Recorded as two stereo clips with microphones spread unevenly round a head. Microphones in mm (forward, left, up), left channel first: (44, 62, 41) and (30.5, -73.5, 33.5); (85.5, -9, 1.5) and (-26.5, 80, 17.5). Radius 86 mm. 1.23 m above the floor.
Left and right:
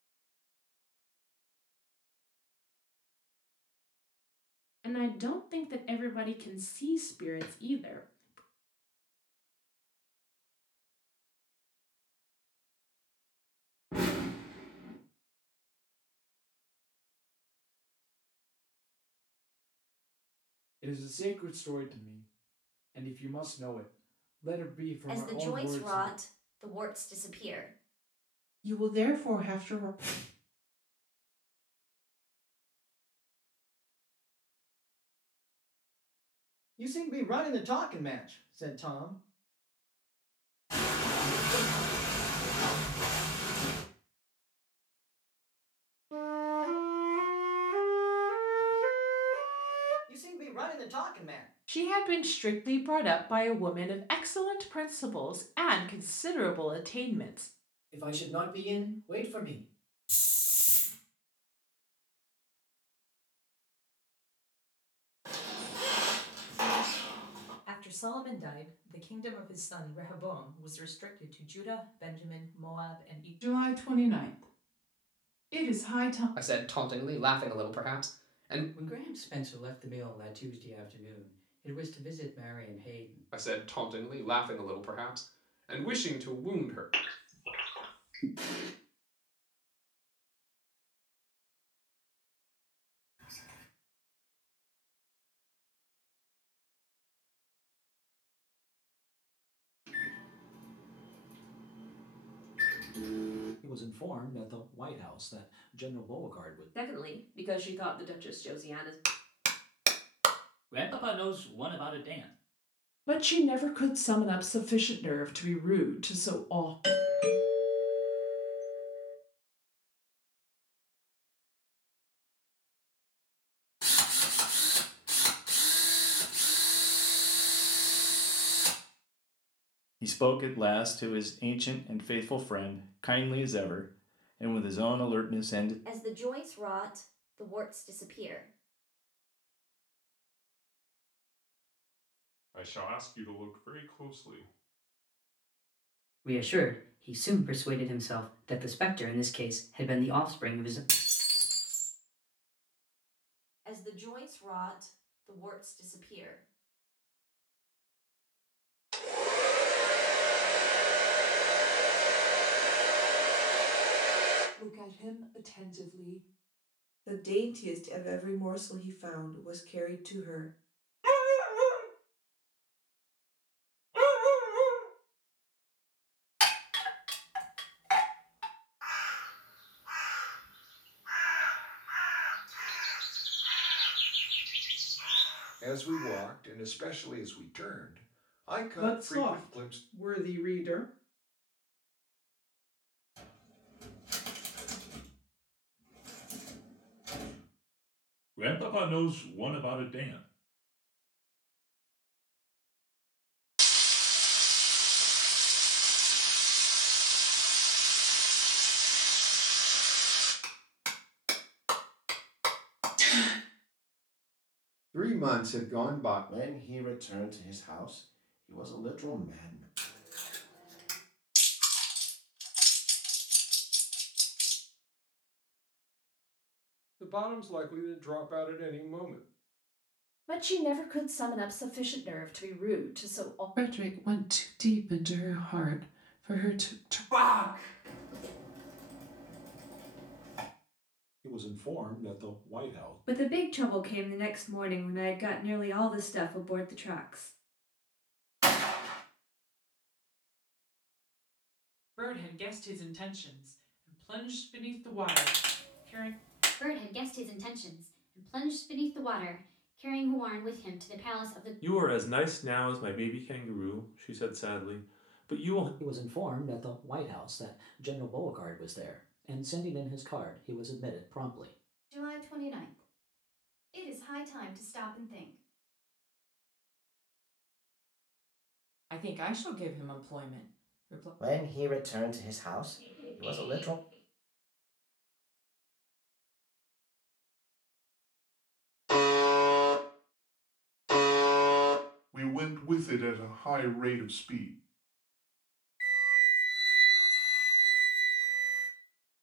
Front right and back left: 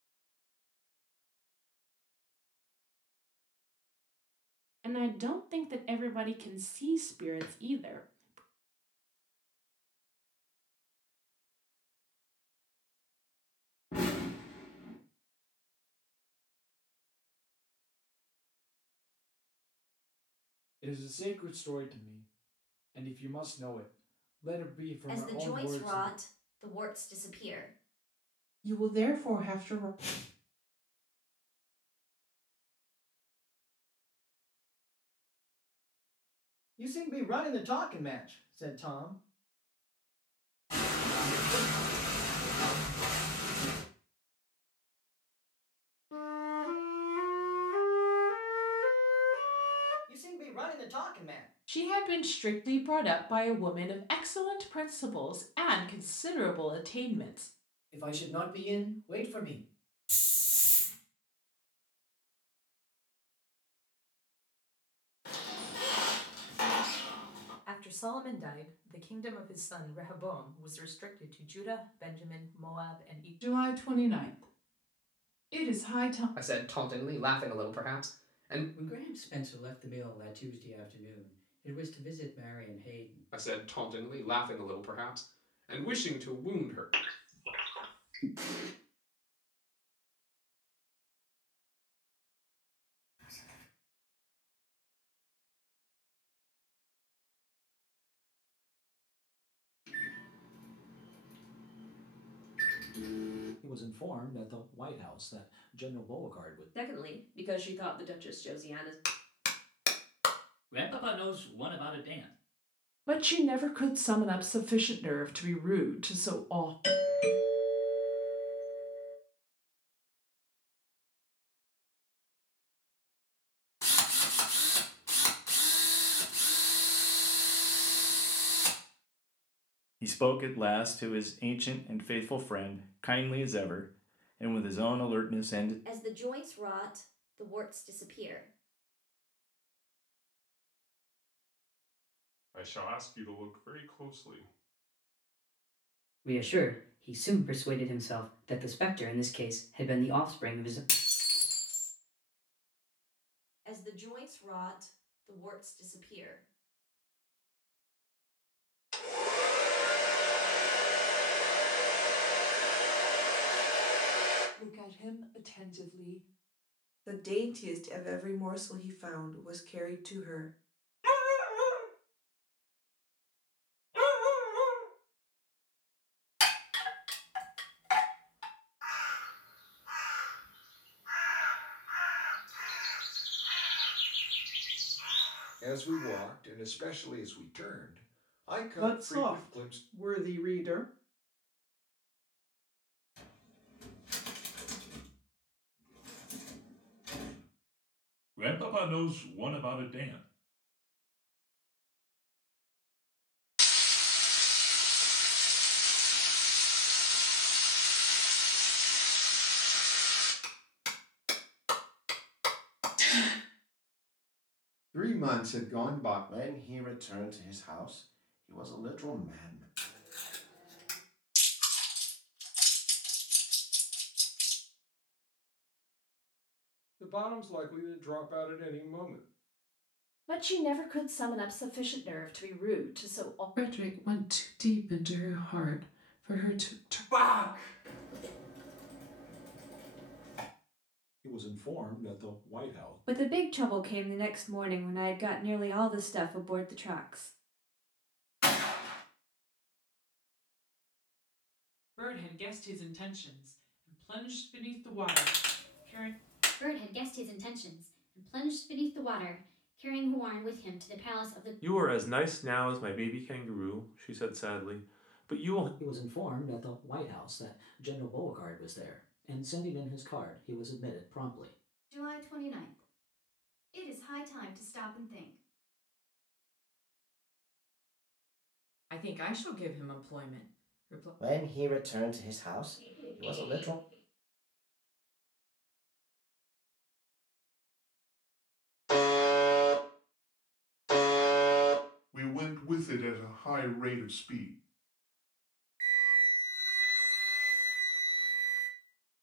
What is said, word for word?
And I don't think that everybody can see spirits either. It is a sacred story to me, and if you must know it, let it be from As our the own joints words. rot, the warts disappear. You will therefore have to... Re- You seem to be running the talking match, said Tom. You seem to be running the talking match. She had been strictly brought up by a woman of excellent principles and considerable attainments. If I should not be in, wait for me. After Solomon died, the kingdom of his son Rehoboam was restricted to Judah, Benjamin, Moab, and Egypt. July twenty-ninth. It is high time, I said tauntingly, laughing a little perhaps. And when Graham Spencer left the mill that Tuesday afternoon, it was to visit Marion Hayden. I said tauntingly, laughing a little perhaps, and wishing to wound her. He was informed at the White House that General Beauregard would... Secondly, because she thought the Duchess Josiana's... Grandpapa knows one about a dance. But she never could summon up sufficient nerve to be rude to so awful... He spoke at last to his ancient and faithful friend, kindly as ever, and with his own alertness and... As the joints rot, the warts disappear. I shall ask you to look very closely. Reassured, he soon persuaded himself that the spectre in this case had been the offspring of his... As the joints rot, the warts disappear. Look at him attentively. The daintiest of every morsel he found was carried to her. As we walked, and especially as we turned, I caught frequent glimpses. Worthy reader. Grandpapa knows one about a dance. Three months had gone by. When he returned to his house, he was a literal madman. The bottom's likely to drop out at any moment. But she never could summon up sufficient nerve to be rude to so... Frederick went too deep into her heart for her to... Fuck! He was informed at the White House. But the big trouble came the next morning when I had got nearly all the stuff aboard the trucks. Bert had guessed his intentions and plunged beneath the water, carrying... Bert had guessed his intentions and plunged beneath the water, carrying Houarn with him to the palace of the... You are as nice now as my baby kangaroo, she said sadly, but you will... He was informed at the White House that General Beauregard was there, and sending in his card, he was admitted promptly. July twenty-ninth. It is high time to stop and think. I think I shall give him employment. Repl- when he returned to his house, he was a literal... We went with it at a high rate of speed.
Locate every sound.
4.8 s a woman speaking: 100° left, 0.6 m
7.4 s a drawer: 60° left, 0.8 m
13.9 s an explosion: straight ahead, 1.4 m
20.8 s a man speaking: 15° left, 1.5 m
25.1 s a woman speaking: 10° right, 1.8 m
28.6 s a woman speaking: 140° right, 0.6 m
30.0 s a whoosh: 10° left, 0.6 m
36.8 s a man speaking: 20° left, 1.5 m
40.7 s breathing: 20° left, 1.9 m
46.1 s a flute: 55° right, 0.5 m
50.1 s a man speaking: 10° left, 2 m
51.7 s a woman speaking: 5° left, 0.8 m
57.9 s a man speaking: 10° left, 2 m
60.1 s a hiss: 55° left, 1.1 m
65.2 s a squeak: 25° right, 0.8 m
67.7 s a woman speaking: 40° left, 1.1 m
73.4 s a woman speaking: 20° left, 1.6 m
76.4 s a man speaking: 140° right, 0.6 m
78.7 s a man speaking: 10° right, 1.6 m
83.3 s a man speaking: 10° right, 1.2 m
86.9 s a gasp: 175° left, 0.9 m
88.4 s an explosion: 100° left, 0.8 m
93.2 s whispering: 5° left, 2 m
99.9 s a microwave: 20° right, 1.0 m
103.6 s a man speaking: 20° left, 0.6 m
106.8 s a woman speaking: 5° left, 1.3 m
109.0 s a clap: 60° right, 0.6 m
110.7 s a man speaking: 30° right, 1.6 m
113.1 s a woman speaking: 60° left, 0.6 m
116.8 s a doorbell: 10° right, 2 m
123.8 s a drill: 30° left, 1.7 m
130.0 s a man speaking: 25° left, 0.5 m
135.8 s a woman speaking: 175° right, 0.5 m
142.5 s a man speaking: 30° left, 1.4 m
146.2 s a man speaking: 5° left, 1.5 m
150.9 s dishes clattering: 25° right, 0.8 m
153.7 s a woman speaking: 5° left, 2 m
158.9 s a hair dryer: 55° right, 0.9 m
164.6 s a woman speaking: 5° left, 1.7 m
167.1 s a woman speaking: 50° left, 1.1 m
171.0 s a dog barking: 40° right, 1.2 m
176.4 s a chime: 10° left, 1.4 m
178.8 s a bird: 5° right, 1.7 m
185.6 s a man speaking: straight ahead, 1.6 m
188.8 s a woman speaking: 75° left, 0.6 m
193.2 s a cupboard door: 30° right, 2.0 m
198.4 s a man speaking: 115° left, 1.0 m
203.6 s frying: 30° right, 0.8 m
210.4 s a clap: 20° right, 1.4 m
213.0 s a gasp: 55° right, 1.0 m
214.9 s a man speaking: 30° right, 1.7 m
216.3 s a man speaking: 55° left, 0.9 m
219.8 s tape being pulled: 35° right, 1.4 m
221.3 s chewing: straight ahead, 2.0 m
227.0 s a woman speaking: 5° right, 1.1 m
230.3 s a woman speaking: 10° left, 1.3 m
233.6 s a woman speaking: 35° right, 1.0 m
237.1 s a shout: 25° right, 1.4 m
241.2 s a man speaking: 40° right, 1.4 m
243.1 s a woman speaking: 85° left, 0.6 m
248.4 s a gunshot: 30° right, 1.8 m
252.0 s a woman speaking: 5° right, 1.6 m
255.1 s tapping: 20° right, 1.6 m
256.6 s a woman speaking: 5° left, 1.6 m
261.6 s a man speaking: 40° left, 0.7 m
265.8 s a man speaking: 35° right, 0.6 m
271.9 s a woman speaking: 10° right, 2.0 m
278.9 s a woman speaking: 35° right, 1.0 m
281.2 s a man speaking: 165° right, 0.7 m
282.7 s a squeak: 10° left, 1.1 m
288.9 s a buzzer: 25° left, 1.3 m
292.1 s a man speaking: 20° right, 1.5 m
295.8 s a flute: 125° left, 0.9 m